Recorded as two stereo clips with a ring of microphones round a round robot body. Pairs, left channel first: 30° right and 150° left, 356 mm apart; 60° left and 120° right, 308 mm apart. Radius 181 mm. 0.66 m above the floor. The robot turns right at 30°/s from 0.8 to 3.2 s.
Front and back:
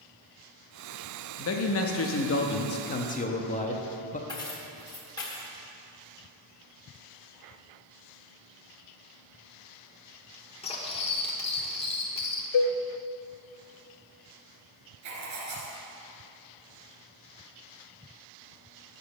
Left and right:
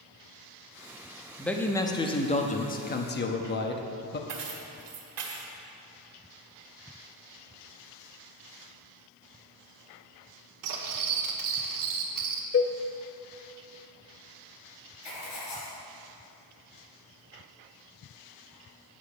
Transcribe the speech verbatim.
Begging Master's indulgence, Kanzio replied, but...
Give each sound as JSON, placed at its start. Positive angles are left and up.
{"t": 1.4, "sound": "a man speaking", "azimuth_deg": -25, "distance_m": 0.9}
{"t": 4.3, "sound": "keys jangling", "azimuth_deg": -110, "distance_m": 1.7}
{"t": 10.6, "sound": "cutlery clinking", "azimuth_deg": -105, "distance_m": 1.2}
{"t": 12.5, "sound": "a cowbell", "azimuth_deg": 10, "distance_m": 0.9}
{"t": 15.0, "sound": "writing", "azimuth_deg": 105, "distance_m": 2.0}